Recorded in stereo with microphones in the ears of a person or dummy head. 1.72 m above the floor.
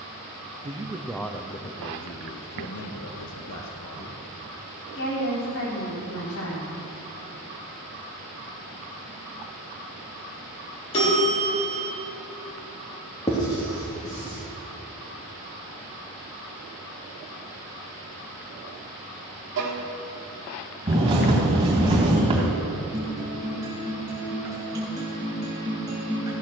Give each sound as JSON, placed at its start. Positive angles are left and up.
{"t": 0.6, "sound": "a man speaking", "side_deg": -20, "distance_m": 0.9}
{"t": 5.0, "sound": "a woman speaking", "side_deg": 70, "distance_m": 4.0}
{"t": 10.9, "sound": "a bell", "side_deg": 30, "distance_m": 3.5}
{"t": 13.3, "sound": "writing", "side_deg": 25, "distance_m": 1.9}
{"t": 19.6, "sound": "a violin", "side_deg": -60, "distance_m": 1.6}
{"t": 20.9, "sound": "a bird", "side_deg": -25, "distance_m": 2.5}
{"t": 22.9, "sound": "a guitar", "side_deg": -20, "distance_m": 2.0}